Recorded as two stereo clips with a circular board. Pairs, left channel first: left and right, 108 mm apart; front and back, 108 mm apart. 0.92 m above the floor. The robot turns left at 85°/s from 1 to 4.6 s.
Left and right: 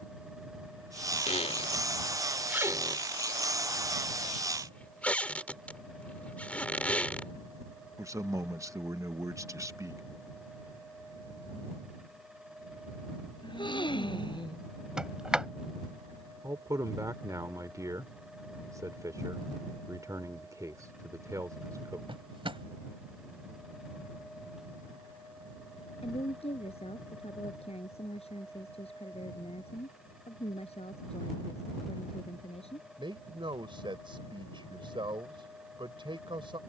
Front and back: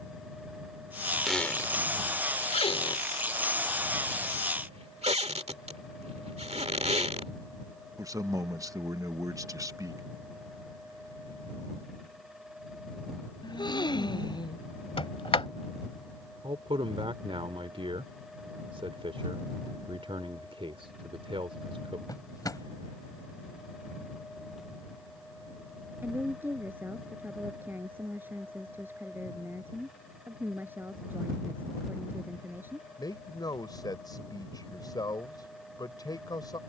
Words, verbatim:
For some moments there were no words to speak. I'll put him back now, my dear, said Fisher, returning the case to the tails of his coat. I believe you yourself the trouble of carrying similar sciences to his creditors Americans, of whom myself is one of you, according to his information. Make no set speech yourselves, but take us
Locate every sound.
1.3 s a squeak: 90° left; by 7.3 s 165° left
8.0 s a man speaking: 135° right
13.4 s a gasp: 45° left
15.0 s a sliding door: 10° right
16.4 s a man speaking: 150° right
22.1 s a drawer: 55° right
26.0 s a woman speaking: 110° left
33.0 s a man speaking: 50° right